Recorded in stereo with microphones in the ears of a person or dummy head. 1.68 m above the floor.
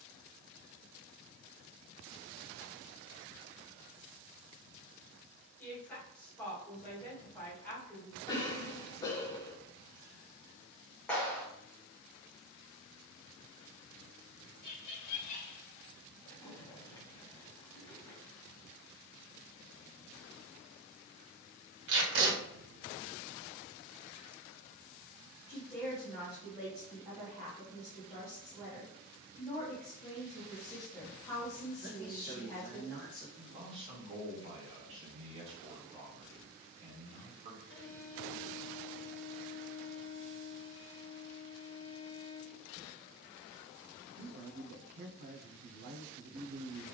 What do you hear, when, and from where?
5.6 s a woman speaking: 10° left (ahead or behind), 2.5 m
8.3 s a cough: 20° left (ahead or behind), 1.0 m
11.1 s a clap: 10° left (ahead or behind), 2.5 m
14.6 s laughter: 55° left (ahead or behind), 1.5 m
16.2 s a splash: 15° left (ahead or behind), 1.4 m
21.9 s tape being pulled: 75° right (ahead or behind), 1.5 m
25.5 s a woman speaking: 5° right (ahead or behind), 1.9 m
31.8 s a man speaking: 15° right (ahead or behind), 2.0 m
33.4 s a man speaking: 35° right (ahead or behind), 1.7 m
37.7 s a violin: 60° left (ahead or behind), 1.1 m
44.2 s a man speaking: 55° right (ahead or behind), 0.6 m